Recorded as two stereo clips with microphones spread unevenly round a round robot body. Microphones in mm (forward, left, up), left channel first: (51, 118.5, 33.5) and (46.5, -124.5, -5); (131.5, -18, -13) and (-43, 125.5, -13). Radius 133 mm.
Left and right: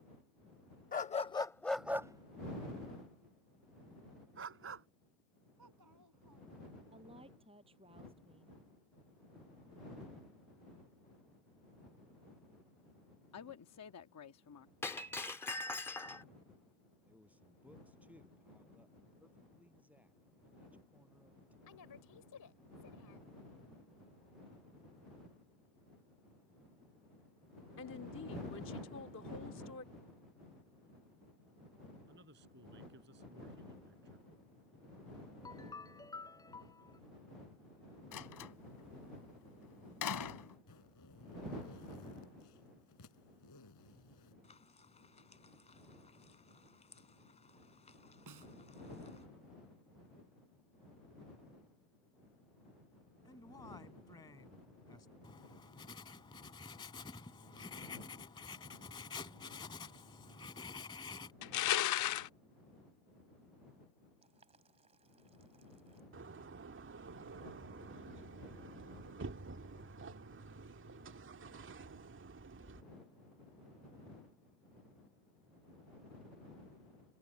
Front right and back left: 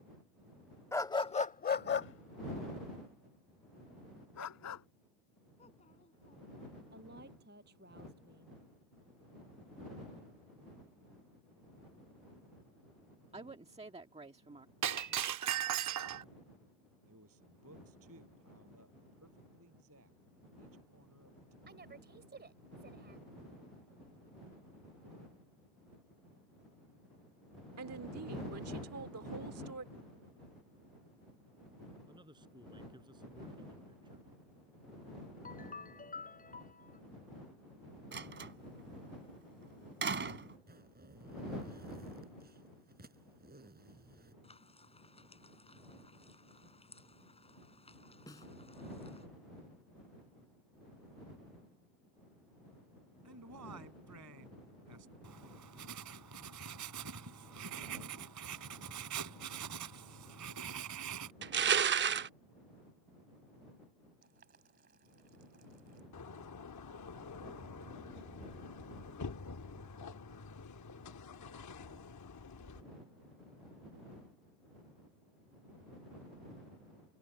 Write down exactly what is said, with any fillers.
A light touch roused me. I wouldn't say that, Grace, from our... There were some books, too, hung up perfectly exact in each corner of the table. I never tasted it, said Anne. And indeed, when she told the whole story... Another schoolmate gives us a more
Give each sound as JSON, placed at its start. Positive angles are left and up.
{"t": 0.9, "sound": "a dog barking", "azimuth_deg": 40}
{"t": 5.6, "sound": "a child speaking", "azimuth_deg": -110}
{"t": 6.9, "sound": "a woman speaking", "azimuth_deg": -165}
{"t": 13.3, "sound": "a woman speaking", "azimuth_deg": 80}
{"t": 14.8, "sound": "breaking glass", "azimuth_deg": 170}
{"t": 17.1, "sound": "a man speaking", "azimuth_deg": -175}
{"t": 21.7, "sound": "a woman speaking", "azimuth_deg": 100}
{"t": 27.8, "sound": "a woman speaking", "azimuth_deg": 135}
{"t": 32.1, "sound": "a man speaking", "azimuth_deg": -145}
{"t": 35.5, "sound": "a ringtone", "azimuth_deg": 15}
{"t": 38.1, "sound": "a door slam", "azimuth_deg": 100}
{"t": 40.7, "sound": "a zipper", "azimuth_deg": 95}
{"t": 44.4, "sound": "frying", "azimuth_deg": 25}
{"t": 48.3, "sound": "a snare drum", "azimuth_deg": -115}
{"t": 53.2, "sound": "a man speaking", "azimuth_deg": 165}
{"t": 55.2, "sound": "writing", "azimuth_deg": 165}
{"t": 61.4, "sound": "crushing", "azimuth_deg": 100}
{"t": 64.2, "sound": "boiling", "azimuth_deg": -160}
{"t": 66.1, "sound": "a door slam", "azimuth_deg": -50}